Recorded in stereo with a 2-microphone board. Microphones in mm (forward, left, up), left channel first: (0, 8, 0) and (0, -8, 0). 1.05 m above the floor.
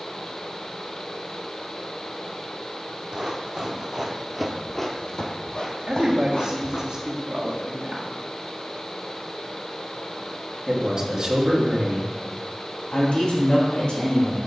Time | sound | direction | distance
3.1 | running footsteps | 55° right (ahead or behind) | 2 m
5.9 | a woman speaking | 55° right (ahead or behind) | 1.5 m
10.7 | a man speaking | 35° right (ahead or behind) | 1.6 m
12.9 | a man speaking | 75° left (ahead or behind) | 3 m